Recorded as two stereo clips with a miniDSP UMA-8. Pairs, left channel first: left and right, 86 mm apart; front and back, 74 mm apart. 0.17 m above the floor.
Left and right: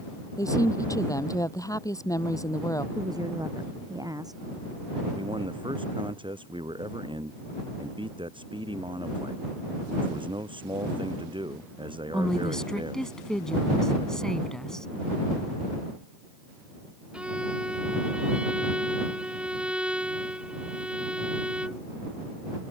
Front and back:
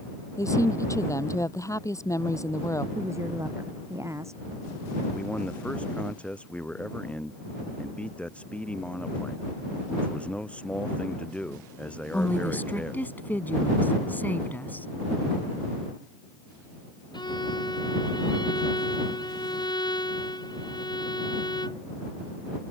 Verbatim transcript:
They seemed each of them to have the happiest memories in the world. Who was your lover? He asked. We won the first contest we were ever in and beat that speedy monoplane, which was no small thing to do, as they are Only very the strictest fair. vigilance saved us.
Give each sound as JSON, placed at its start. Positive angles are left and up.
{"t": 0.4, "sound": "a woman speaking", "azimuth_deg": 40}
{"t": 3.0, "sound": "a woman speaking", "azimuth_deg": -130}
{"t": 5.1, "sound": "a man speaking", "azimuth_deg": -75}
{"t": 12.1, "sound": "a woman speaking", "azimuth_deg": 15}
{"t": 17.1, "sound": "a violin", "azimuth_deg": -15}